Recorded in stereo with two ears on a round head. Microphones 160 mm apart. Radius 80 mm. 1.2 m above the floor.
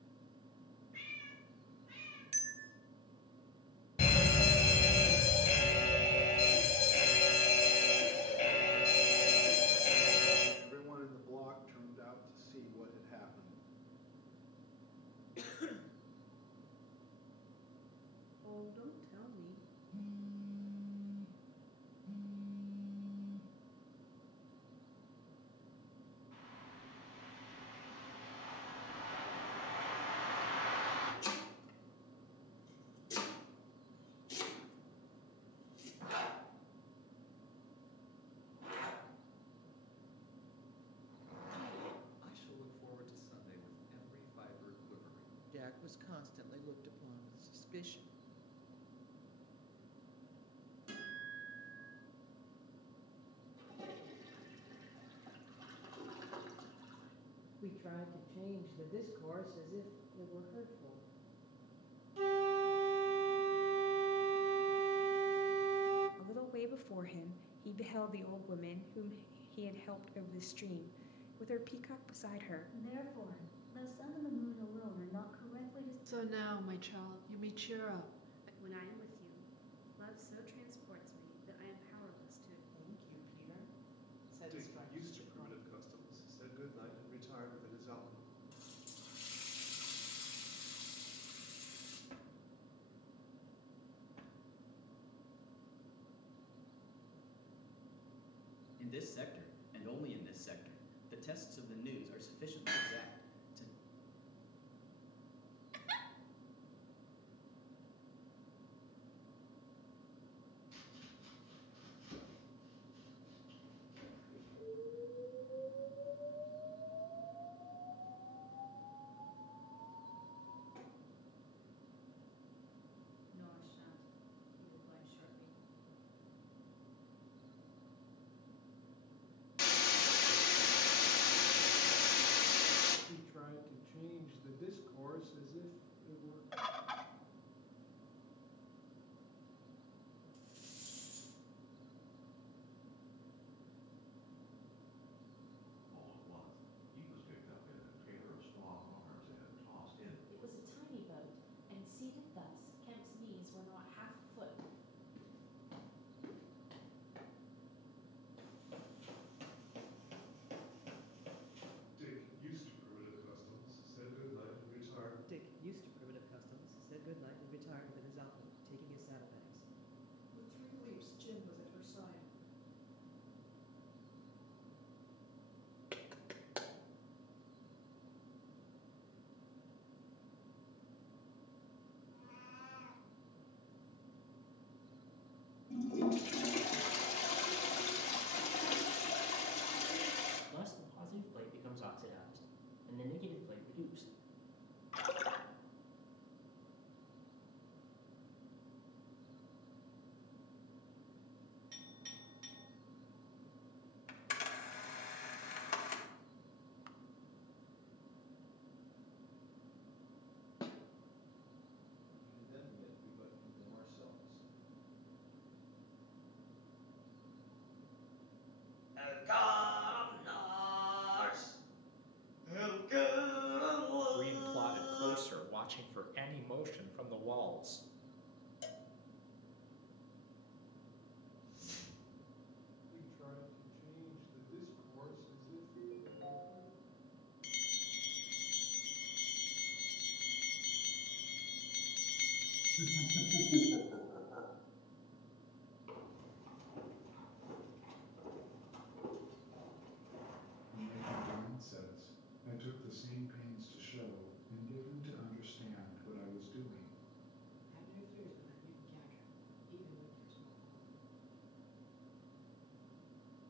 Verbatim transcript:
Everyone in the block turned out to see what had happened. Oh, don't tell me. I shall look forward to Sunday with every fiber quivering. Jack was constantly looked upon with suspicion. We tried to change the discourse as if it were hurtful. A little way before him, he beheld the old woman whom he had helped over the stream, with her peacock beside her. Therefore, the sun and the moon alone are not correctly dis- So now, my child, you may cheer up. When I am with you, love so transports me that I am powerless to... Thank you, Peter. Said Dick used to primitive customs, said goodnight, and retired within his alcove. In this sector, and only in this sector, the tests of the news are sufficiently exact to... No, I shan't, he replied shortly. We tried to change the discourse as if it were... All at once, he was picked up in a pair of strong arms and tossed in. It was a tiny boat, and seated thus, Kemp's knees were not half a foot. Dick used to primitive customs, said goodnight, and retired. Dick used to primitive customs, said goodnight, and retired within his alcove, taking his saddlebags. With three leaps, Jim was at her side. Thus, the positive plate becomes oxidized, and the negative plate reduced. Even then yet, we but condemn ourselves. El Carnage! El Carnage! Greed plodded closer, watching for any motion from the walls. We tried to change the discourse as if it were hurtful. We made him nonsense. I took the same pains to show and give him to understand what I was doing. Have no fears with that mutant Jacko, even with your small arm.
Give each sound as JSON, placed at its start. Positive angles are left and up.
{"t": 0.9, "sound": "a cat meowing", "side_deg": -45, "distance_m": 4.0}
{"t": 2.3, "sound": "a bell", "side_deg": -35, "distance_m": 0.6}
{"t": 4.0, "sound": "a fire alarm", "side_deg": 40, "distance_m": 1.6}
{"t": 10.6, "sound": "a man speaking", "side_deg": -15, "distance_m": 1.3}
{"t": 15.4, "sound": "a cough", "side_deg": 40, "distance_m": 0.8}
{"t": 18.4, "sound": "a woman speaking", "side_deg": -50, "distance_m": 0.6}
{"t": 19.9, "sound": "a phone buzzing", "side_deg": -25, "distance_m": 1.1}
{"t": 26.3, "sound": "a bird", "side_deg": -70, "distance_m": 3.0}
{"t": 31.2, "sound": "chopping", "side_deg": 20, "distance_m": 1.3}
{"t": 36.0, "sound": "a zipper", "side_deg": -45, "distance_m": 1.7}
{"t": 42.2, "sound": "a man speaking", "side_deg": 60, "distance_m": 1.5}
{"t": 45.5, "sound": "a woman speaking", "side_deg": -50, "distance_m": 0.5}
{"t": 50.9, "sound": "a guitar", "side_deg": -85, "distance_m": 3.5}
{"t": 53.6, "sound": "a toilet flushing", "side_deg": -20, "distance_m": 0.8}
{"t": 57.6, "sound": "a man speaking", "side_deg": -20, "distance_m": 0.9}
{"t": 62.2, "sound": "a flute", "side_deg": -35, "distance_m": 0.5}
{"t": 66.2, "sound": "a woman speaking", "side_deg": 55, "distance_m": 0.5}
{"t": 72.7, "sound": "a woman speaking", "side_deg": 20, "distance_m": 1.8}
{"t": 76.1, "sound": "a woman speaking", "side_deg": -65, "distance_m": 0.6}
{"t": 78.6, "sound": "a woman speaking", "side_deg": -55, "distance_m": 1.2}
{"t": 82.7, "sound": "a woman speaking", "side_deg": -25, "distance_m": 1.5}
{"t": 84.5, "sound": "a man speaking", "side_deg": -25, "distance_m": 2.5}
{"t": 88.5, "sound": "a running tap", "side_deg": 30, "distance_m": 1.9}
{"t": 92.1, "sound": "a drawer", "side_deg": -35, "distance_m": 0.9}
{"t": 98.8, "sound": "a man speaking", "side_deg": 55, "distance_m": 1.3}
{"t": 102.7, "sound": "hammering", "side_deg": -55, "distance_m": 2.5}
{"t": 105.7, "sound": "a giggle", "side_deg": -45, "distance_m": 0.6}
{"t": 110.7, "sound": "chopping", "side_deg": -75, "distance_m": 4.0}
{"t": 114.6, "sound": "an explosion", "side_deg": -60, "distance_m": 3.0}
{"t": 120.8, "sound": "tapping", "side_deg": -40, "distance_m": 3.5}
{"t": 123.3, "sound": "a woman speaking", "side_deg": -80, "distance_m": 3.0}
{"t": 129.6, "sound": "a hiss", "side_deg": 55, "distance_m": 1.0}
{"t": 133.1, "sound": "a man speaking", "side_deg": -5, "distance_m": 1.9}
{"t": 136.5, "sound": "a bird", "side_deg": 0, "distance_m": 0.7}
{"t": 140.3, "sound": "a rattle", "side_deg": -75, "distance_m": 3.0}
{"t": 145.9, "sound": "a man speaking", "side_deg": -75, "distance_m": 4.0}
{"t": 150.3, "sound": "a woman speaking", "side_deg": -30, "distance_m": 1.3}
{"t": 154.6, "sound": "footsteps", "side_deg": -40, "distance_m": 4.0}
{"t": 158.4, "sound": "running footsteps", "side_deg": -35, "distance_m": 2.5}
{"t": 162.0, "sound": "a man speaking", "side_deg": -75, "distance_m": 4.0}
{"t": 165.3, "sound": "a man speaking", "side_deg": -50, "distance_m": 0.6}
{"t": 170.3, "sound": "a woman speaking", "side_deg": -45, "distance_m": 2.5}
{"t": 175.9, "sound": "a clap", "side_deg": -10, "distance_m": 0.9}
{"t": 182.1, "sound": "a cat meowing", "side_deg": 55, "distance_m": 2.0}
{"t": 185.7, "sound": "a toilet flushing", "side_deg": 40, "distance_m": 1.1}
{"t": 190.5, "sound": "a man speaking", "side_deg": -40, "distance_m": 2.0}
{"t": 194.9, "sound": "a splash", "side_deg": 40, "distance_m": 0.5}
{"t": 201.7, "sound": "a clink", "side_deg": -75, "distance_m": 3.0}
{"t": 204.1, "sound": "a camera shutter", "side_deg": 45, "distance_m": 1.0}
{"t": 206.9, "sound": "a camera shutter", "side_deg": -55, "distance_m": 0.6}
{"t": 210.6, "sound": "a snare drum", "side_deg": 20, "distance_m": 0.8}
{"t": 212.1, "sound": "a man speaking", "side_deg": -40, "distance_m": 5.0}
{"t": 219.0, "sound": "singing", "side_deg": -60, "distance_m": 4.5}
{"t": 224.1, "sound": "a man speaking", "side_deg": -60, "distance_m": 0.8}
{"t": 228.6, "sound": "a cowbell", "side_deg": 70, "distance_m": 0.6}
{"t": 231.4, "sound": "a whoosh", "side_deg": -35, "distance_m": 5.0}
{"t": 232.9, "sound": "a man speaking", "side_deg": -20, "distance_m": 3.5}
{"t": 235.8, "sound": "a ringtone", "side_deg": -65, "distance_m": 1.1}
{"t": 237.4, "sound": "a bell", "side_deg": 50, "distance_m": 0.5}
{"t": 242.8, "sound": "laughter", "side_deg": -5, "distance_m": 3.5}
{"t": 245.9, "sound": "breathing", "side_deg": -40, "distance_m": 2.5}
{"t": 250.7, "sound": "a man speaking", "side_deg": -80, "distance_m": 2.5}
{"t": 257.7, "sound": "a man speaking", "side_deg": -80, "distance_m": 5.5}